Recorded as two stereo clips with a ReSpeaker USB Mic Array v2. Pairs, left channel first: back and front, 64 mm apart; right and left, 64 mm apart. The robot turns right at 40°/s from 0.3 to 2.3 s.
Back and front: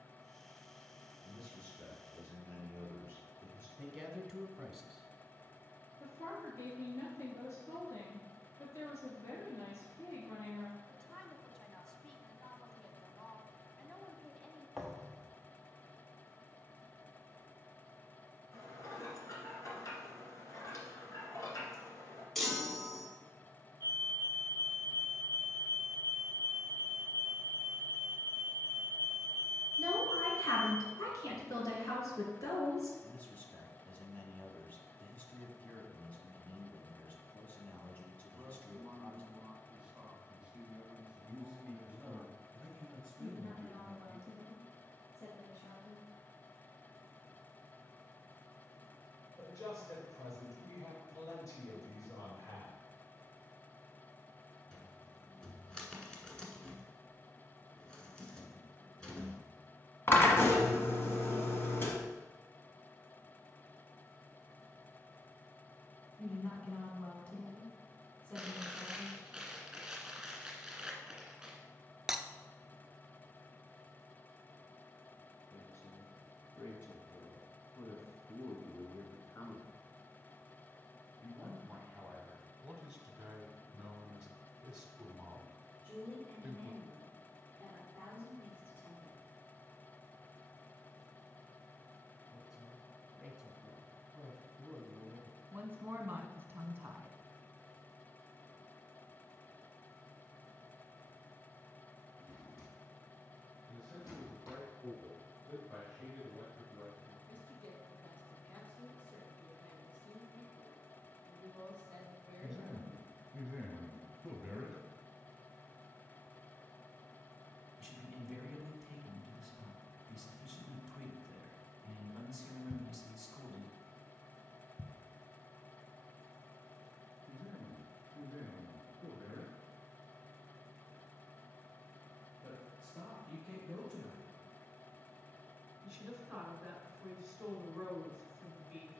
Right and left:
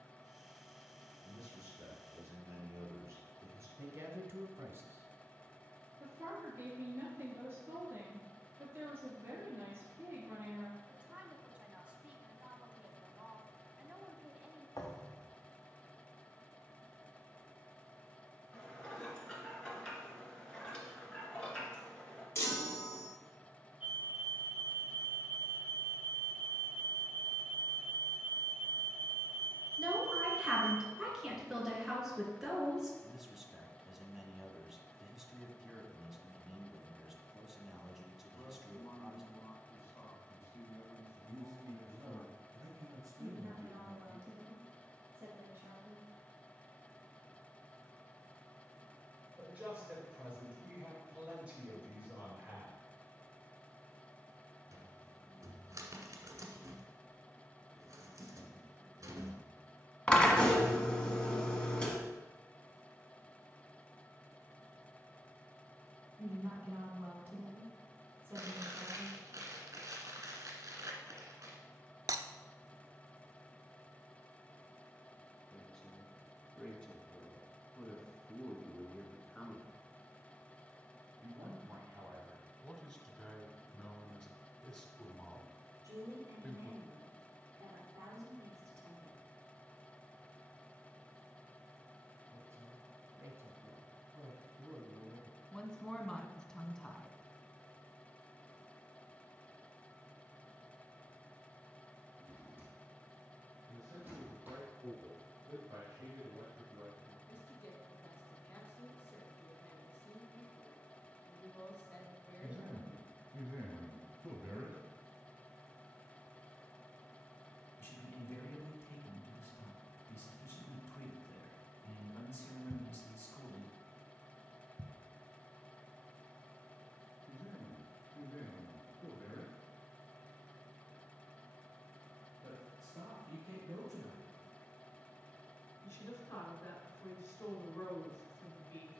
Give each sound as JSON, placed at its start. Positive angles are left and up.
{"t": 1.2, "sound": "a man speaking", "azimuth_deg": 90, "distance_m": 3.0}
{"t": 3.8, "sound": "a man speaking", "azimuth_deg": 85, "distance_m": 1.4}
{"t": 6.0, "sound": "a woman speaking", "azimuth_deg": 145, "distance_m": 3.0}
{"t": 10.8, "sound": "a woman speaking", "azimuth_deg": 125, "distance_m": 1.0}
{"t": 14.8, "sound": "a thud", "azimuth_deg": -95, "distance_m": 0.9}
{"t": 18.5, "sound": "dishes clattering", "azimuth_deg": -160, "distance_m": 2.0}
{"t": 22.4, "sound": "a chime", "azimuth_deg": -100, "distance_m": 1.6}
{"t": 23.8, "sound": "a fire alarm", "azimuth_deg": 155, "distance_m": 3.0}
{"t": 29.8, "sound": "a woman speaking", "azimuth_deg": 175, "distance_m": 3.0}
{"t": 33.0, "sound": "a man speaking", "azimuth_deg": 175, "distance_m": 1.2}
{"t": 38.2, "sound": "a man speaking", "azimuth_deg": -65, "distance_m": 1.4}
{"t": 41.2, "sound": "a man speaking", "azimuth_deg": 100, "distance_m": 2.5}
{"t": 43.2, "sound": "a woman speaking", "azimuth_deg": 140, "distance_m": 3.0}
{"t": 49.4, "sound": "a man speaking", "azimuth_deg": 165, "distance_m": 4.0}
{"t": 54.7, "sound": "a cupboard door", "azimuth_deg": 105, "distance_m": 1.3}
{"t": 60.1, "sound": "a drill", "azimuth_deg": -155, "distance_m": 1.3}
{"t": 66.2, "sound": "a woman speaking", "azimuth_deg": 115, "distance_m": 1.8}
{"t": 68.3, "sound": "chewing", "azimuth_deg": 85, "distance_m": 1.9}
{"t": 72.1, "sound": "breaking glass", "azimuth_deg": 80, "distance_m": 0.5}
{"t": 75.5, "sound": "a woman speaking", "azimuth_deg": -165, "distance_m": 1.7}
{"t": 81.2, "sound": "a man speaking", "azimuth_deg": 135, "distance_m": 3.5}
{"t": 82.6, "sound": "a man speaking", "azimuth_deg": -55, "distance_m": 1.0}
{"t": 85.8, "sound": "a woman speaking", "azimuth_deg": 130, "distance_m": 4.0}
{"t": 92.3, "sound": "a woman speaking", "azimuth_deg": 75, "distance_m": 1.3}
{"t": 95.5, "sound": "a woman speaking", "azimuth_deg": -20, "distance_m": 1.1}
{"t": 102.2, "sound": "a drawer", "azimuth_deg": 150, "distance_m": 3.5}
{"t": 103.7, "sound": "a man speaking", "azimuth_deg": 105, "distance_m": 2.5}
{"t": 107.3, "sound": "a woman speaking", "azimuth_deg": -130, "distance_m": 1.9}
{"t": 112.4, "sound": "a man speaking", "azimuth_deg": 75, "distance_m": 1.6}
{"t": 117.8, "sound": "a man speaking", "azimuth_deg": -85, "distance_m": 1.7}
{"t": 122.7, "sound": "a thud", "azimuth_deg": 80, "distance_m": 1.3}
{"t": 127.3, "sound": "a man speaking", "azimuth_deg": -130, "distance_m": 3.0}
{"t": 132.4, "sound": "a man speaking", "azimuth_deg": 120, "distance_m": 3.5}
{"t": 135.8, "sound": "a woman speaking", "azimuth_deg": -75, "distance_m": 1.7}